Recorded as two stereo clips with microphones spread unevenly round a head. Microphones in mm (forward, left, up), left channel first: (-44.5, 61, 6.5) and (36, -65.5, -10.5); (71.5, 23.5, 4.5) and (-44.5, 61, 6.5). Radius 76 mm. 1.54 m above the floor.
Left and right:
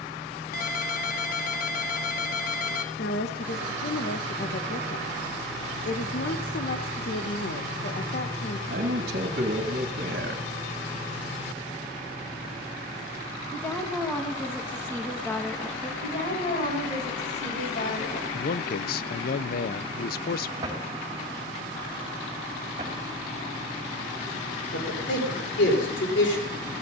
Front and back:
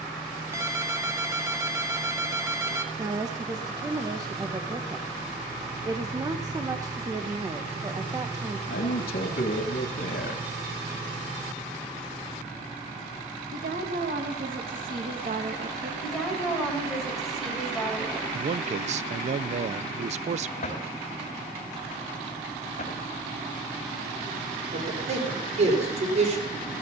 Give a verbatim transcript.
Now, as to this determination of a difference, it is not so much to be ignored, for at that time I need to interrupt real quick. Dad went on a visit to see his daughter at the Dad went on a visit to see his daughter at One picks a young man who is forced. But the paper is to issue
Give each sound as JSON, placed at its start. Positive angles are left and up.
{"t": 0.5, "sound": "a ringtone", "azimuth_deg": 95, "distance_m": 1.9}
{"t": 3.0, "sound": "a woman speaking", "azimuth_deg": 100, "distance_m": 1.2}
{"t": 8.7, "sound": "a man speaking", "azimuth_deg": -25, "distance_m": 3.0}
{"t": 13.5, "sound": "a woman speaking", "azimuth_deg": -160, "distance_m": 2.5}
{"t": 16.0, "sound": "a woman speaking", "azimuth_deg": 75, "distance_m": 8.0}
{"t": 18.3, "sound": "a man speaking", "azimuth_deg": 140, "distance_m": 0.6}
{"t": 20.6, "sound": "a drawer", "azimuth_deg": 10, "distance_m": 5.0}
{"t": 24.7, "sound": "a man speaking", "azimuth_deg": 135, "distance_m": 6.5}